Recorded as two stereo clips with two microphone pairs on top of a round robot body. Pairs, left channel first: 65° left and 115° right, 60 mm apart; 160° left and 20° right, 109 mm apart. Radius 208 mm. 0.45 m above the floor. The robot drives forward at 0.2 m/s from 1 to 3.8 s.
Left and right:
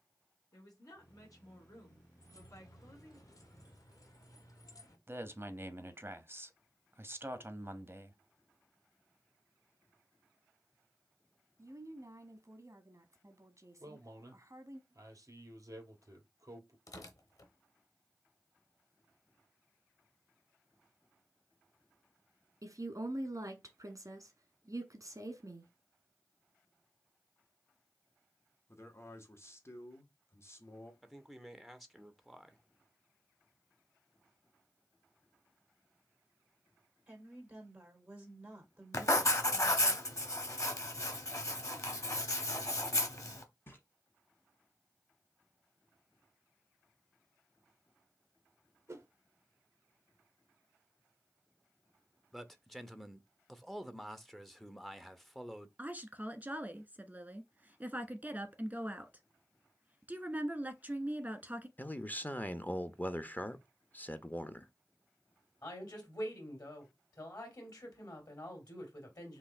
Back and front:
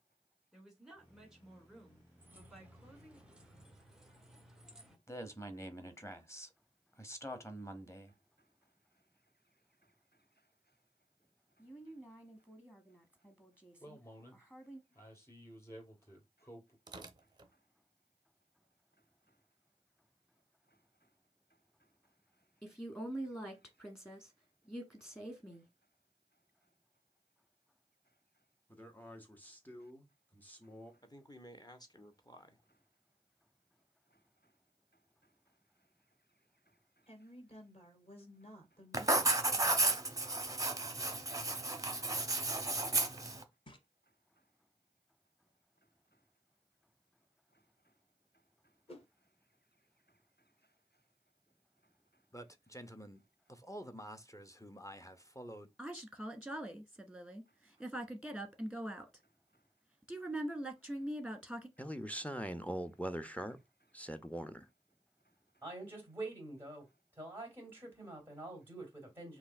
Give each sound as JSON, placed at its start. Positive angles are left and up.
{"t": 0.5, "sound": "a woman speaking", "azimuth_deg": 65, "distance_m": 3.0}
{"t": 2.2, "sound": "keys jangling", "azimuth_deg": 55, "distance_m": 1.5}
{"t": 5.1, "sound": "a woman speaking", "azimuth_deg": -145, "distance_m": 1.2}
{"t": 11.6, "sound": "a woman speaking", "azimuth_deg": -135, "distance_m": 1.1}
{"t": 13.8, "sound": "a man speaking", "azimuth_deg": -140, "distance_m": 3.0}
{"t": 16.9, "sound": "tearing paper", "azimuth_deg": 35, "distance_m": 0.8}
{"t": 22.6, "sound": "a woman speaking", "azimuth_deg": -130, "distance_m": 1.2}
{"t": 28.7, "sound": "a man speaking", "azimuth_deg": 90, "distance_m": 1.4}
{"t": 31.0, "sound": "a man speaking", "azimuth_deg": 160, "distance_m": 1.3}
{"t": 37.1, "sound": "a woman speaking", "azimuth_deg": 180, "distance_m": 2.5}
{"t": 38.9, "sound": "writing", "azimuth_deg": 35, "distance_m": 1.2}
{"t": 43.7, "sound": "a splash", "azimuth_deg": 120, "distance_m": 0.8}
{"t": 48.9, "sound": "a whoosh", "azimuth_deg": -165, "distance_m": 0.9}
{"t": 52.3, "sound": "a man speaking", "azimuth_deg": 155, "distance_m": 1.0}
{"t": 55.8, "sound": "a woman speaking", "azimuth_deg": -110, "distance_m": 1.3}
{"t": 61.8, "sound": "a man speaking", "azimuth_deg": 95, "distance_m": 0.9}
{"t": 65.6, "sound": "a woman speaking", "azimuth_deg": 55, "distance_m": 2.5}